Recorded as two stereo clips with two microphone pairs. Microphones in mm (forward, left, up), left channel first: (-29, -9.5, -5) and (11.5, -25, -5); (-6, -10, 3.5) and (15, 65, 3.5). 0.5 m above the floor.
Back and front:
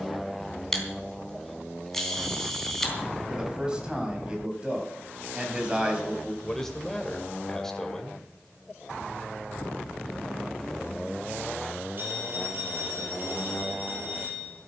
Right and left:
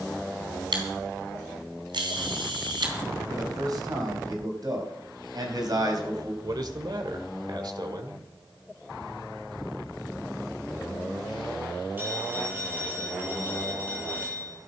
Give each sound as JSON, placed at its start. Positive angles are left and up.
{"t": 0.7, "sound": "a camera shutter", "azimuth_deg": 75, "distance_m": 3.5}
{"t": 3.3, "sound": "a man speaking", "azimuth_deg": 50, "distance_m": 4.0}
{"t": 6.4, "sound": "a man speaking", "azimuth_deg": 80, "distance_m": 1.6}
{"t": 12.0, "sound": "a phone ringing", "azimuth_deg": 10, "distance_m": 9.0}